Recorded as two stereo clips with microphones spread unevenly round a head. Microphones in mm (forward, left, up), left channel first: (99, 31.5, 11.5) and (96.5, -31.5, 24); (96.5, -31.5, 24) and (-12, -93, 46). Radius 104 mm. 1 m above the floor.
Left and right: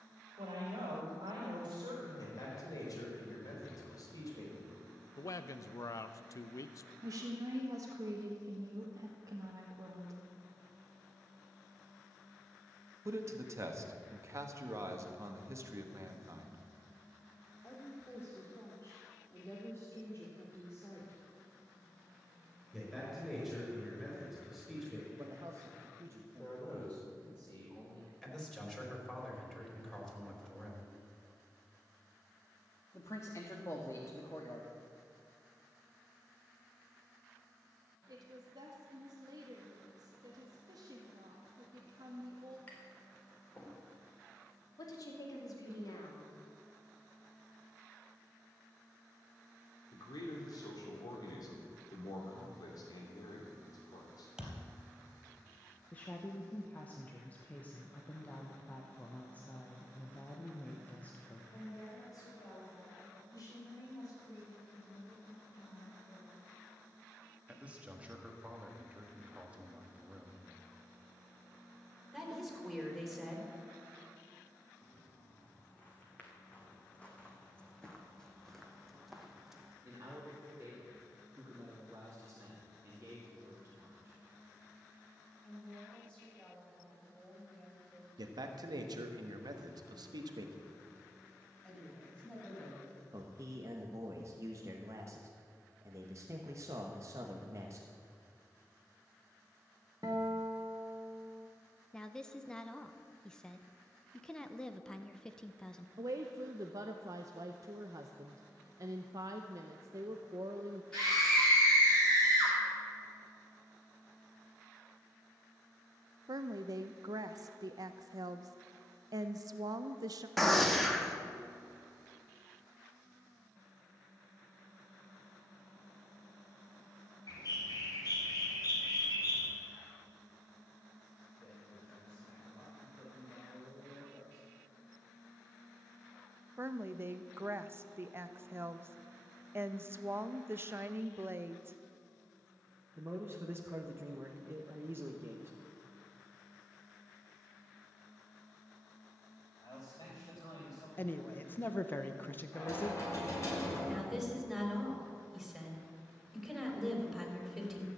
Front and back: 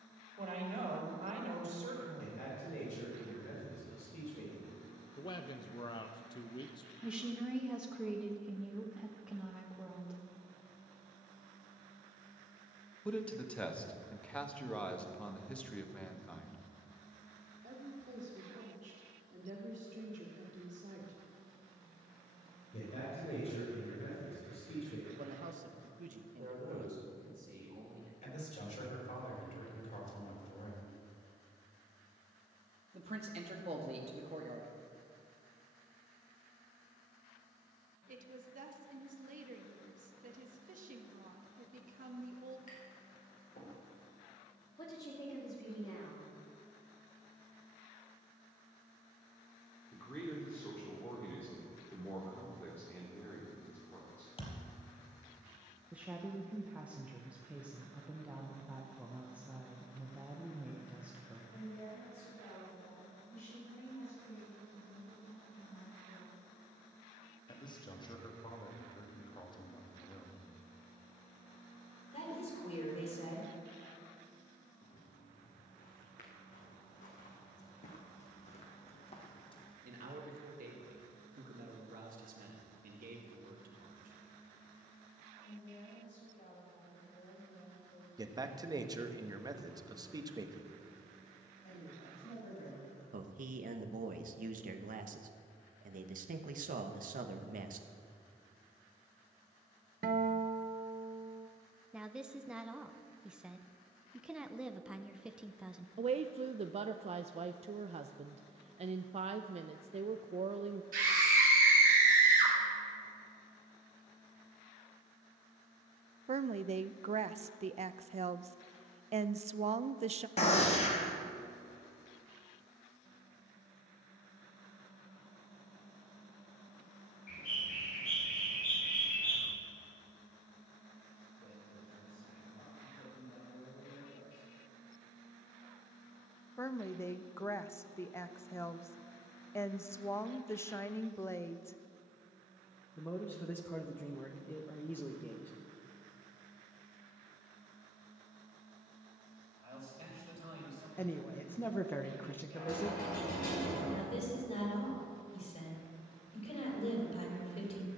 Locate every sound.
0.4 s a woman speaking: 125° right, 3.5 m
2.2 s a man speaking: 70° left, 4.5 m
5.2 s a man speaking: 80° left, 0.7 m
7.0 s a woman speaking: 65° right, 1.7 m
13.1 s a man speaking: 45° right, 1.6 m
17.6 s a woman speaking: 160° left, 2 m
22.7 s a man speaking: 5° right, 5.5 m
25.1 s a man speaking: 155° right, 1.3 m
26.4 s a man speaking: 165° left, 3.5 m
28.2 s a man speaking: 10° left, 4.5 m
32.9 s a man speaking: 150° left, 1.2 m
38.1 s a woman speaking: 140° right, 1.5 m
42.7 s tapping: 25° left, 4.5 m
44.8 s a woman speaking: 95° left, 2.5 m
49.9 s a man speaking: 110° left, 3 m
54.4 s a thud: 15° right, 4 m
55.9 s a woman speaking: 120° left, 0.9 m
61.5 s a woman speaking: 65° left, 5.5 m
63.3 s a woman speaking: 55° left, 5 m
67.5 s a man speaking: 20° right, 1.7 m
72.1 s a woman speaking: straight ahead, 4.5 m
74.8 s footsteps: 25° left, 3.5 m; by 79.7 s 20° right, 1.9 m
79.8 s a man speaking: 160° right, 2 m
85.4 s a woman speaking: 15° left, 6 m
88.2 s a man speaking: 90° right, 1.3 m
91.6 s a woman speaking: 15° left, 6 m
93.1 s a man speaking: 155° right, 1.0 m
100.0 s a guitar: 155° right, 0.8 m
101.9 s a woman speaking: 115° left, 0.7 m
106.0 s a woman speaking: 125° right, 0.5 m
110.9 s a scream: 170° left, 1.8 m
116.3 s a woman speaking: 115° right, 0.5 m
120.4 s a gunshot: straight ahead, 1.9 m
127.3 s a bird: 70° left, 4.5 m
131.4 s a man speaking: 20° left, 4.5 m
136.6 s a woman speaking: 35° right, 0.8 m
143.0 s a man speaking: 35° right, 1.1 m
149.6 s a man speaking: 150° left, 4 m
151.0 s a woman speaking: 85° left, 0.8 m
152.5 s knocking: 45° left, 5.5 m
153.9 s a woman speaking: 5° right, 4.5 m